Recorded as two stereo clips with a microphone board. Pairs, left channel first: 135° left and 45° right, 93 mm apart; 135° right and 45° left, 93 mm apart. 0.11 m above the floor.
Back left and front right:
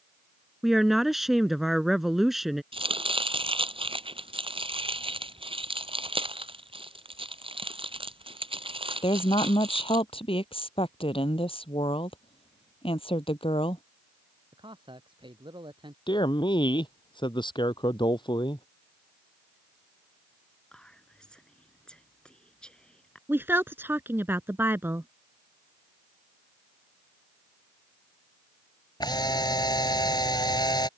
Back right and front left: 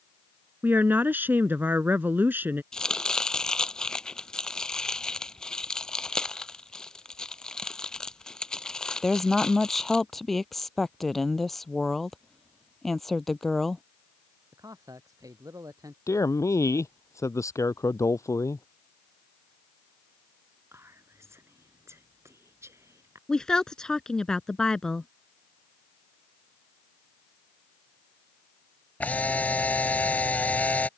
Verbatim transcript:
We are not ashamed of our revolution. "There's not much help to be expected in this world," answered the girl. The Cossacks paid little attention. "Dear me," said the Scarecrow dolefully. Are listening to D J. We fell to talking about the Bible.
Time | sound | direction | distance
0.6 | a woman speaking | 40° left | ?
2.7 | chopping | 50° right | ?
9.0 | a woman speaking | 140° left | ?
14.5 | a man speaking | 10° right | ?
16.1 | a man speaking | 170° left | ?
20.7 | whispering | 65° left | ?
23.3 | a woman speaking | 60° right | ?
29.0 | a camera shutter | 155° left | ?